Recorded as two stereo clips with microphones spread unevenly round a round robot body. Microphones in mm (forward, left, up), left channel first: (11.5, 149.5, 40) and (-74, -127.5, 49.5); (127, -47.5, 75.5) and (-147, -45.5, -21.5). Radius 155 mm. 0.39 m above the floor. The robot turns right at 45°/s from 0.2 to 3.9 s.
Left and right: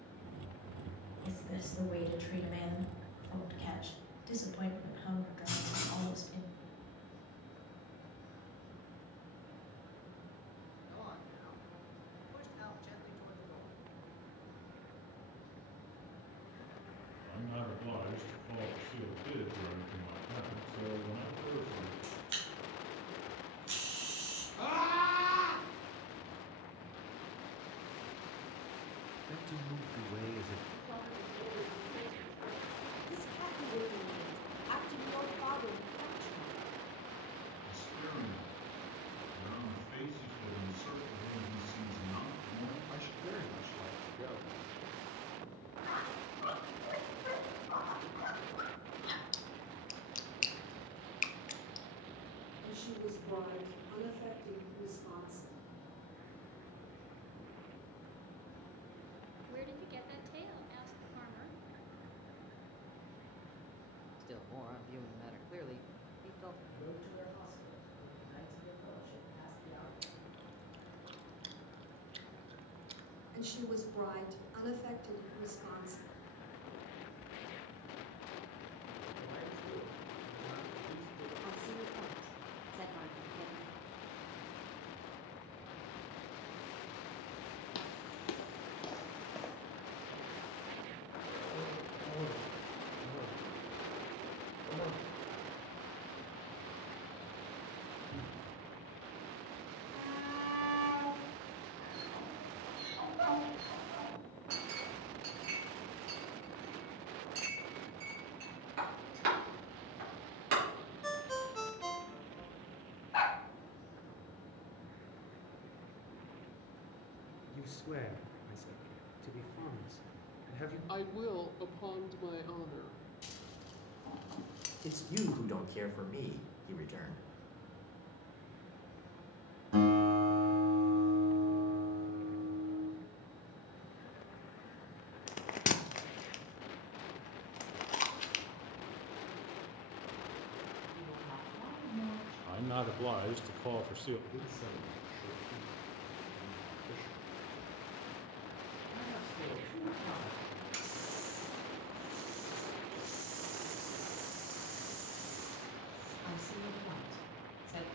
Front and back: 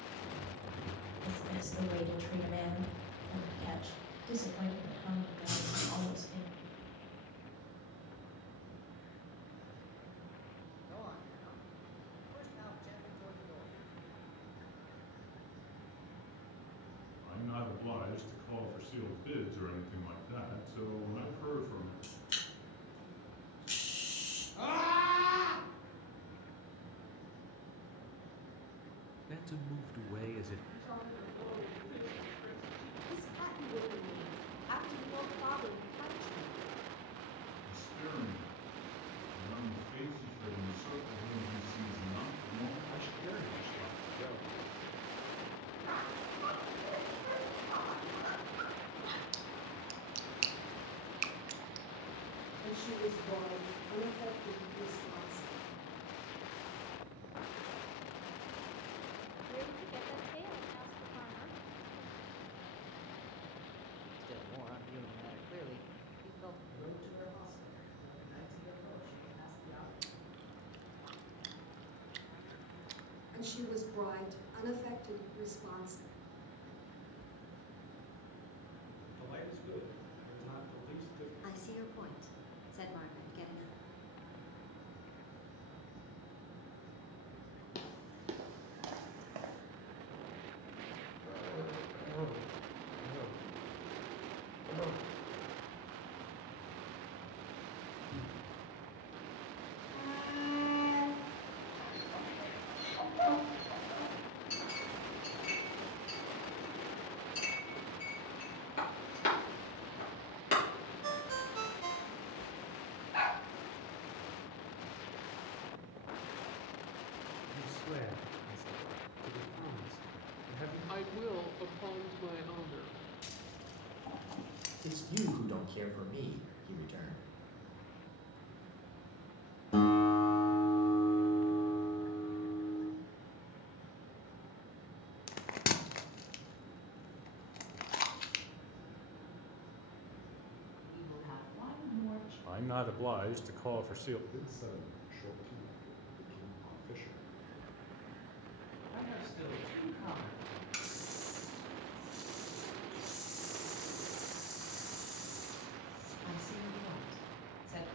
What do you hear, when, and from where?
1.2 s a woman speaking: 20° right, 3.5 m; by 6.5 s 100° left, 3.5 m
5.5 s writing: 45° left, 4 m
10.9 s a man speaking: 95° left, 1.8 m
17.2 s a man speaking: 40° right, 3.5 m
22.0 s a camera shutter: 55° right, 4 m
24.6 s a scream: 40° left, 3.5 m
29.3 s a man speaking: 165° left, 0.8 m
30.7 s a woman speaking: 35° right, 4.5 m
33.1 s a woman speaking: 100° left, 1.3 m
37.7 s a man speaking: 105° left, 3.5 m
42.9 s a man speaking: straight behind, 1.4 m
45.9 s a squeak: 125° left, 1.6 m
49.3 s a splash: 140° left, 0.7 m
52.6 s a woman speaking: 85° right, 1.8 m
59.5 s a woman speaking: 115° right, 1.0 m
64.2 s a man speaking: 165° left, 0.9 m
66.7 s a man speaking: 50° left, 1.8 m
70.0 s chewing: straight behind, 0.8 m
73.3 s a woman speaking: 145° right, 2 m
79.1 s a man speaking: 30° left, 2 m
81.4 s a woman speaking: 25° right, 1.2 m
87.8 s footsteps: 50° left, 0.7 m; by 89.6 s 170° left, 1.3 m
91.3 s a cough: 115° left, 1.3 m
98.1 s a cupboard door: 130° right, 2 m
99.9 s a shout: 75° right, 2.5 m
104.5 s a clink: 65° right, 6 m
111.0 s a ringtone: 160° left, 0.6 m
113.1 s a dog barking: 60° left, 2 m
117.5 s a man speaking: 65° left, 1.0 m
120.9 s a woman speaking: 125° left, 0.8 m
123.2 s scissors: 25° left, 1.0 m
124.8 s a man speaking: 145° left, 1.5 m
129.7 s a guitar: 70° right, 4.5 m
135.3 s a bell: 65° left, 0.6 m
140.8 s a woman speaking: 15° right, 3.5 m
142.5 s a man speaking: 165° right, 0.8 m
144.3 s a man speaking: 70° left, 1.6 m
148.9 s a man speaking: 10° left, 2.5 m
150.7 s a running tap: 95° right, 2.5 m
156.2 s a woman speaking: 70° left, 2.5 m